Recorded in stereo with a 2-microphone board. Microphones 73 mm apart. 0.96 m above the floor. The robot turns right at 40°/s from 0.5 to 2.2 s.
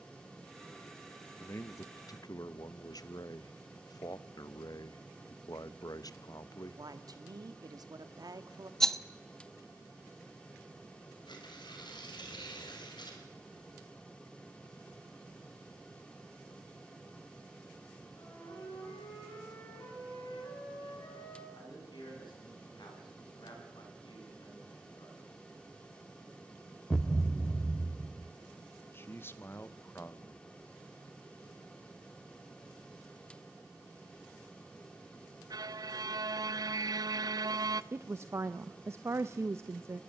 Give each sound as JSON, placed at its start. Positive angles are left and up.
{"t": 1.4, "sound": "a man speaking", "azimuth_deg": 35, "distance_m": 0.8}
{"t": 6.8, "sound": "a woman speaking", "side_deg": -60, "distance_m": 1.9}
{"t": 8.8, "sound": "a rattle", "side_deg": 5, "distance_m": 0.7}
{"t": 11.3, "sound": "tearing paper", "side_deg": 85, "distance_m": 5.0}
{"t": 18.2, "sound": "a flute", "side_deg": 60, "distance_m": 9.5}
{"t": 21.5, "sound": "a man speaking", "side_deg": 85, "distance_m": 8.5}
{"t": 26.9, "sound": "a thud", "side_deg": 0, "distance_m": 0.7}
{"t": 28.9, "sound": "a man speaking", "side_deg": 30, "distance_m": 0.9}
{"t": 35.5, "sound": "a violin", "side_deg": -60, "distance_m": 0.6}
{"t": 37.9, "sound": "a woman speaking", "side_deg": -35, "distance_m": 0.7}